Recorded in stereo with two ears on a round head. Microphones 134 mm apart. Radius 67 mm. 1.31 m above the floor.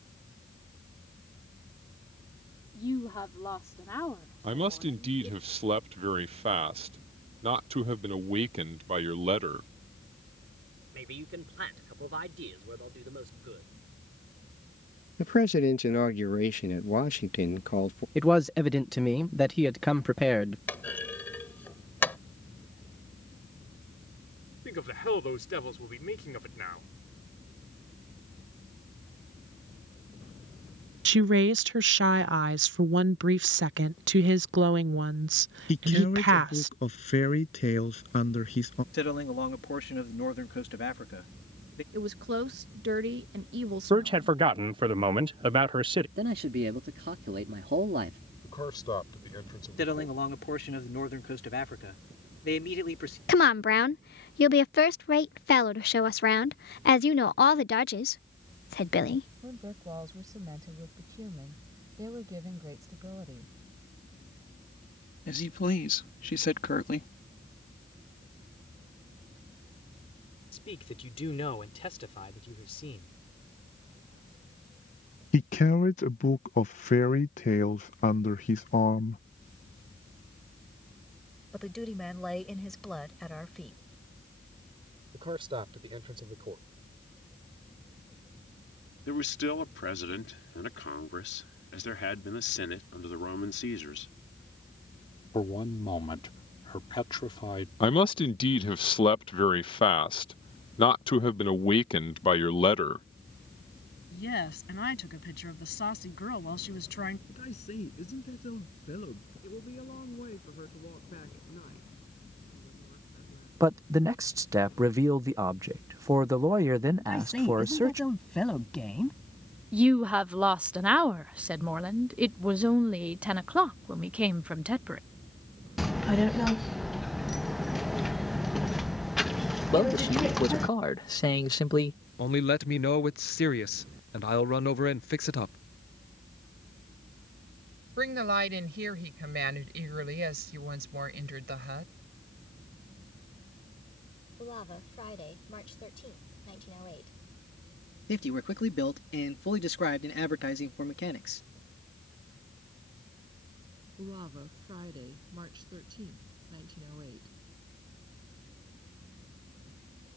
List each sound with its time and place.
2.8 s a woman speaking: 30° left (ahead or behind); by 5.4 s 5° left (ahead or behind)
4.4 s a man speaking: 40° right (ahead or behind)
10.9 s a man speaking: 85° right
15.2 s a man speaking: 55° left (ahead or behind)
18.1 s a man speaking: centre (ahead or behind)
20.7 s a clunk: 15° left (ahead or behind)
24.6 s a man speaking: 85° left
31.1 s a woman speaking: 90° right
35.7 s a man speaking: 45° left (ahead or behind)
38.9 s a man speaking: 75° left (ahead or behind)
41.9 s a woman speaking: 80° right
43.9 s a man speaking: 35° right (ahead or behind)
46.2 s a man speaking: 65° right (ahead or behind)
48.4 s a man speaking: 25° left (ahead or behind)
49.8 s a man speaking: 65° left (ahead or behind)
53.3 s a woman speaking: 65° left (ahead or behind)
59.4 s a woman speaking: 25° right (ahead or behind)
65.3 s a woman speaking: 55° left (ahead or behind)
70.5 s a man speaking: 40° left (ahead or behind)
75.3 s a man speaking: 50° left (ahead or behind)
81.5 s a woman speaking: centre (ahead or behind)
85.1 s a man speaking: 35° right (ahead or behind)
89.1 s a man speaking: 85° left
95.3 s a man speaking: 35° left (ahead or behind)
97.8 s a man speaking: 35° left (ahead or behind)
104.1 s a woman speaking: 70° left (ahead or behind)
107.3 s a man speaking: 45° left (ahead or behind)
109.4 s a woman speaking: 45° left (ahead or behind)
113.6 s a man speaking: 20° right (ahead or behind)
117.0 s a man speaking: 5° left (ahead or behind)
119.7 s a woman speaking: 10° right (ahead or behind)
125.8 s a child speaking: centre (ahead or behind)
129.7 s a man speaking: 25° left (ahead or behind)
132.2 s a man speaking: 70° left (ahead or behind)
138.0 s a woman speaking: 75° right (ahead or behind)
144.4 s a woman speaking: 35° left (ahead or behind)
148.1 s a man speaking: 75° left (ahead or behind)
154.0 s a woman speaking: 30° right (ahead or behind)